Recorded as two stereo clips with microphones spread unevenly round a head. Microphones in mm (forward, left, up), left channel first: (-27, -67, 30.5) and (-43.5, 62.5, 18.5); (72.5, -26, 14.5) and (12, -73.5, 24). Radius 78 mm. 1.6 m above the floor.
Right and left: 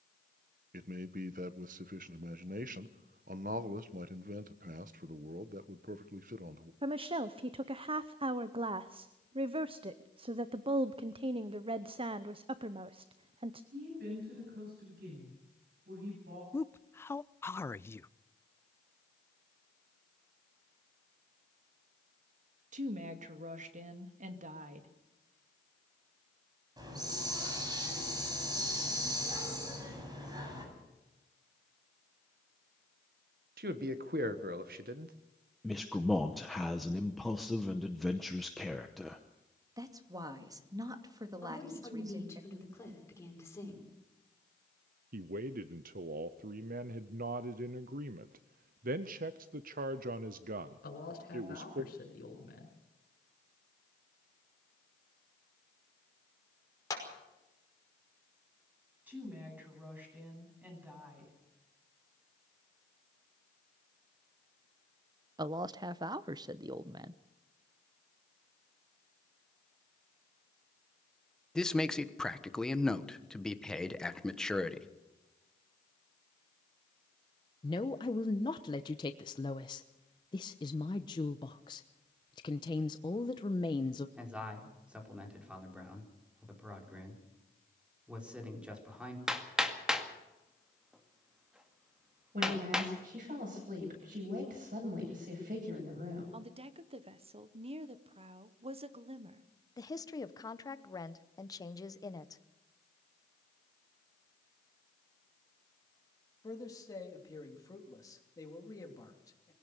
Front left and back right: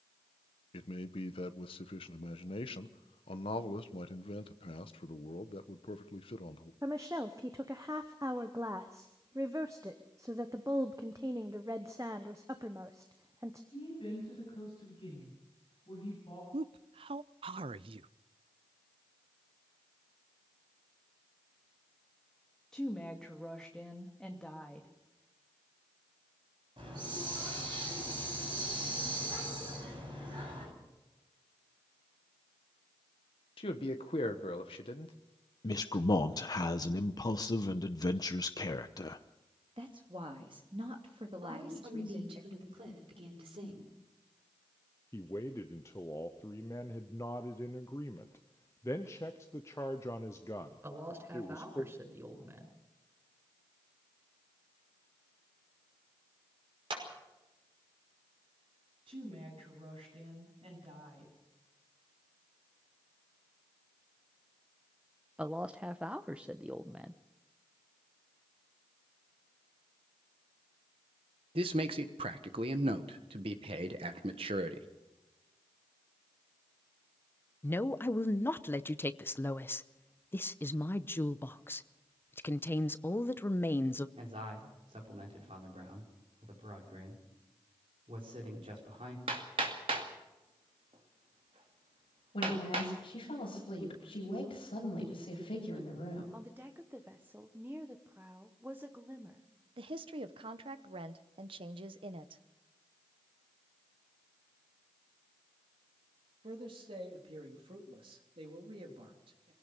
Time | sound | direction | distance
0.7 | a man speaking | 55° left | 1.0 m
6.8 | a woman speaking | 145° left | 0.8 m
13.7 | a woman speaking | 95° left | 9.5 m
16.5 | a man speaking | 155° right | 0.5 m
22.7 | a woman speaking | 125° left | 2 m
26.8 | a hiss | 160° left | 8 m
33.6 | a man speaking | 65° left | 1.2 m
35.6 | a man speaking | 5° left | 0.8 m
39.8 | a woman speaking | 160° left | 2.5 m
41.4 | a woman speaking | 155° right | 6.5 m
45.1 | a man speaking | 105° left | 0.8 m
50.8 | a man speaking | 85° right | 5.5 m
56.9 | a clap | 150° right | 5.5 m
59.1 | a woman speaking | 175° left | 10 m
65.4 | a man speaking | 150° left | 0.6 m
71.5 | a man speaking | 170° right | 1.3 m
77.6 | a woman speaking | 25° right | 0.8 m
84.2 | a man speaking | straight behind | 4.5 m
89.3 | hammering | 175° right | 2 m
92.3 | a woman speaking | 55° left | 9 m
96.3 | a woman speaking | 140° left | 1.3 m
99.8 | a woman speaking | 145° right | 1.1 m
106.4 | a man speaking | 145° right | 3.5 m